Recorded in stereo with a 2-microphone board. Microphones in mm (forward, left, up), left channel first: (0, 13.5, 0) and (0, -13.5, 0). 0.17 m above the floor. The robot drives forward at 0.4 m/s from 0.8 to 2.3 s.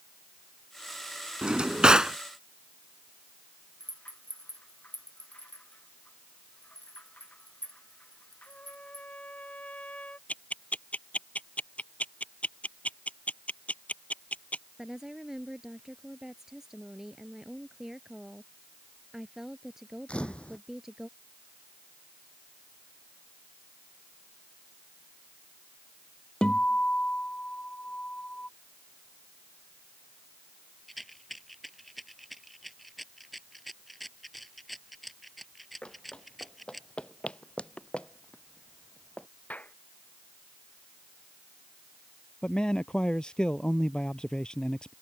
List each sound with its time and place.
1.4 s a drawer: 45° right (ahead or behind); by 2.2 s 35° right (ahead or behind)
3.8 s a rattle: 65° left (ahead or behind)
8.5 s a trumpet: 60° left (ahead or behind)
10.3 s ticking: 70° left (ahead or behind)
14.8 s a woman speaking: 15° right (ahead or behind)
20.1 s a camera shutter: 50° left (ahead or behind)
26.4 s a guitar: 35° left (ahead or behind)
30.9 s a rattle: 5° left (ahead or behind)
35.8 s running footsteps: 35° left (ahead or behind); by 39.3 s 50° left (ahead or behind)
39.5 s a clap: 75° left (ahead or behind)
42.4 s a man speaking: 30° left (ahead or behind)